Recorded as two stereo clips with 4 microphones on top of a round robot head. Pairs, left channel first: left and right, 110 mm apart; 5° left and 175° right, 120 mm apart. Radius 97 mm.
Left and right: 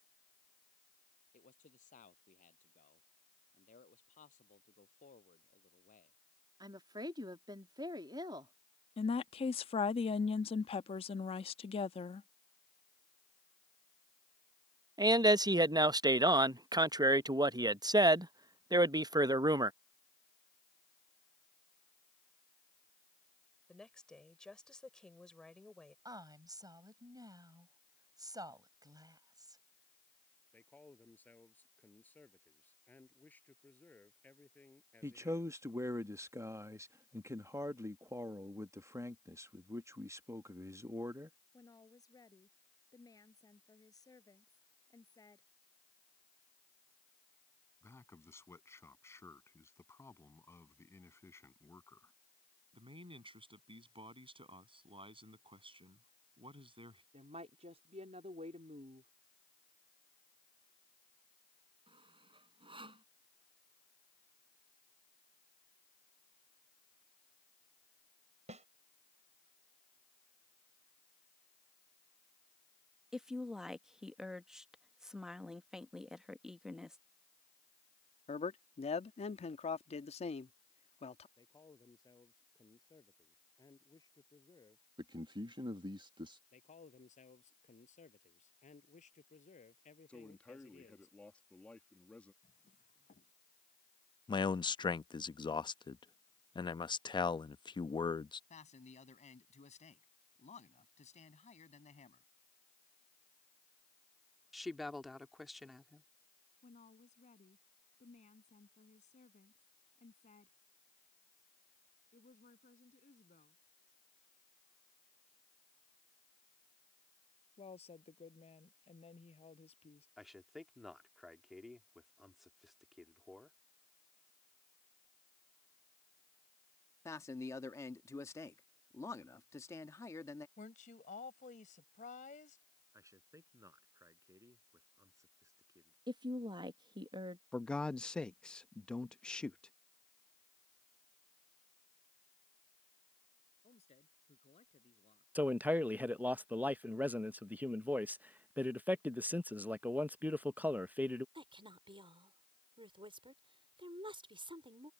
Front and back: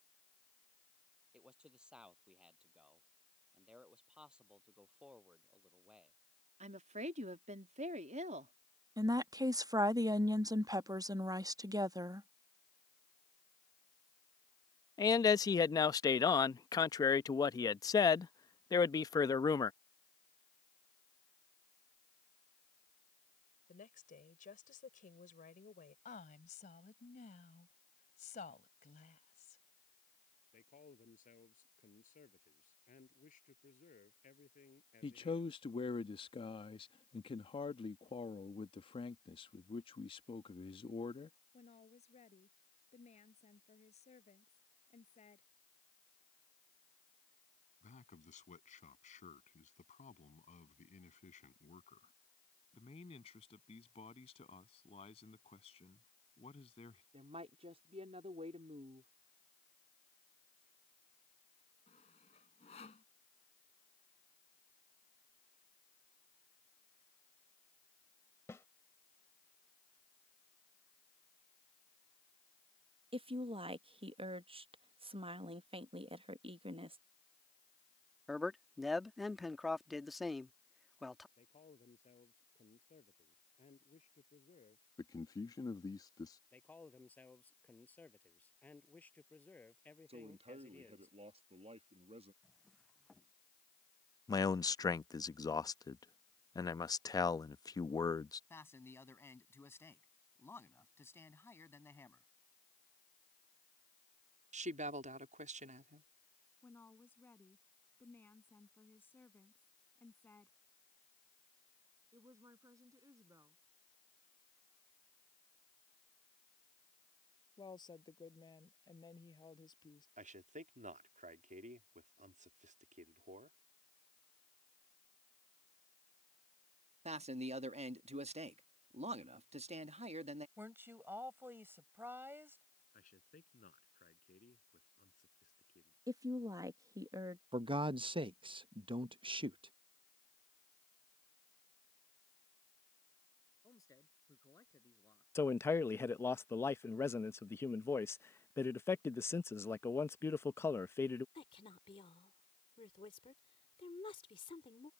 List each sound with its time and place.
1.3 s a man speaking: 100° left
6.6 s a woman speaking: 150° right
9.0 s a woman speaking: 125° left
15.0 s a man speaking: 45° right
23.7 s a woman speaking: 5° left
26.1 s a woman speaking: 35° right
30.5 s a man speaking: 15° left
35.0 s a man speaking: 30° right
41.5 s a woman speaking: 35° left
47.8 s a man speaking: 25° left
52.7 s a man speaking: 50° right
57.1 s a woman speaking: 130° right
61.9 s sawing: 45° right
68.5 s a snare drum: 70° right
73.1 s a woman speaking: 175° right
78.3 s a man speaking: 95° left
81.4 s a man speaking: 35° left
85.0 s a man speaking: 50° right
86.5 s a man speaking: 80° left
90.1 s a man speaking: 170° left
92.4 s a drawer: 90° left
94.3 s a man speaking: 55° left
98.5 s a man speaking: 75° left
104.5 s a woman speaking: straight behind
106.6 s a woman speaking: 80° left
112.1 s a woman speaking: 120° left
117.6 s a woman speaking: 60° left
120.2 s a man speaking: straight behind
127.0 s a man speaking: 160° left
130.6 s a woman speaking: 110° left
132.9 s a man speaking: 25° right
136.1 s a woman speaking: 125° right
137.5 s a man speaking: 170° left
143.6 s a man speaking: 65° left
145.3 s a man speaking: 35° right
151.3 s a woman speaking: 50° right